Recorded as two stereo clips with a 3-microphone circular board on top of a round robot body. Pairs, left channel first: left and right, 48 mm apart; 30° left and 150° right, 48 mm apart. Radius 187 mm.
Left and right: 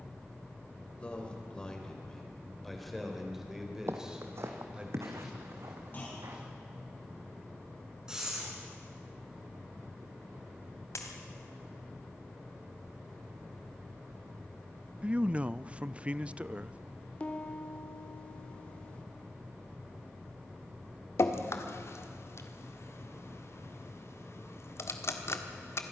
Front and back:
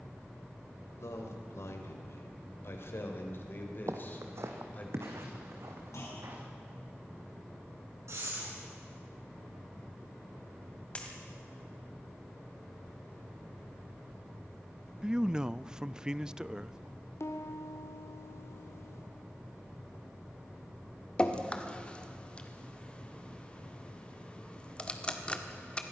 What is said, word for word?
Love blinded me. I fell into the abyss. I... Do you know from Venus to Earth?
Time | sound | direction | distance
1.0 | a man speaking | 25° left | 4 m
3.9 | footsteps | 125° right | 1.4 m
5.9 | a clunk | 40° left | 7 m
8.1 | breathing | 165° right | 8 m
10.9 | a dropped coin | 95° left | 2 m
15.0 | a man speaking | 100° right | 0.7 m
17.2 | a piano | 25° left | 1.9 m
21.2 | dripping | 95° left | 1.8 m